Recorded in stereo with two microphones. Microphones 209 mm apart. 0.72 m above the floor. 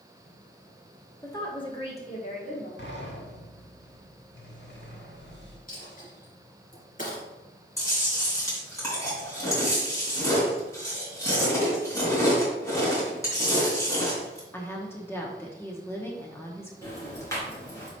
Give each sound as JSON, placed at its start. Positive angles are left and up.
{"t": 1.2, "sound": "a woman speaking", "side_deg": 15, "distance_m": 1.3}
{"t": 2.8, "sound": "a sliding door", "side_deg": 60, "distance_m": 1.3}
{"t": 5.7, "sound": "a dropped coin", "side_deg": 40, "distance_m": 2.5}
{"t": 7.8, "sound": "chewing", "side_deg": 15, "distance_m": 3.0}
{"t": 14.5, "sound": "a woman speaking", "side_deg": 10, "distance_m": 0.9}
{"t": 16.8, "sound": "ticking", "side_deg": 15, "distance_m": 2.5}